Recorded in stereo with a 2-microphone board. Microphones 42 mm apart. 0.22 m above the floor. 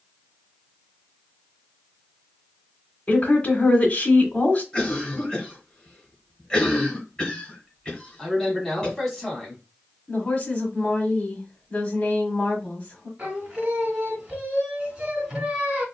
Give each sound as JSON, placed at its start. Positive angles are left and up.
{"t": 3.1, "sound": "a woman speaking", "side_deg": 25, "distance_m": 1.3}
{"t": 4.7, "sound": "a cough", "side_deg": 10, "distance_m": 1.6}
{"t": 8.2, "sound": "a man speaking", "side_deg": 5, "distance_m": 1.1}
{"t": 10.1, "sound": "a woman speaking", "side_deg": 30, "distance_m": 1.1}
{"t": 13.2, "sound": "singing", "side_deg": -30, "distance_m": 1.3}